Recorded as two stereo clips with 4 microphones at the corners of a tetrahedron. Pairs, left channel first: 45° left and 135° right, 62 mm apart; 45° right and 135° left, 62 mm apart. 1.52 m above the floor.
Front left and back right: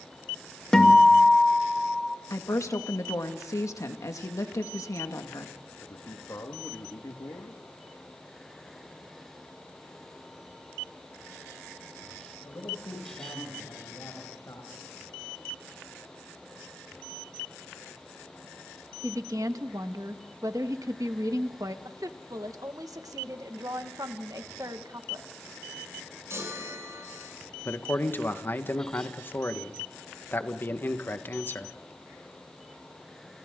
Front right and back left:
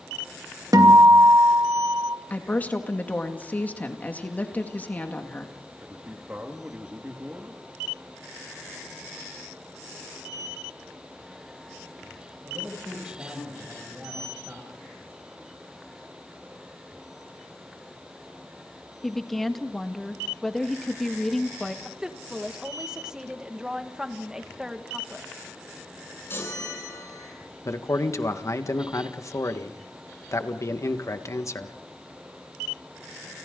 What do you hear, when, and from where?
0.7 s a guitar: 120° left, 2.5 m
2.3 s a woman speaking: 15° left, 2 m
5.8 s a man speaking: 75° left, 1.9 m
12.4 s a man speaking: 75° left, 7 m
19.0 s a woman speaking: 130° right, 1.6 m
21.9 s a woman speaking: 145° right, 1.9 m
26.3 s a chime: 95° right, 7.5 m
27.6 s a man speaking: 10° right, 1.6 m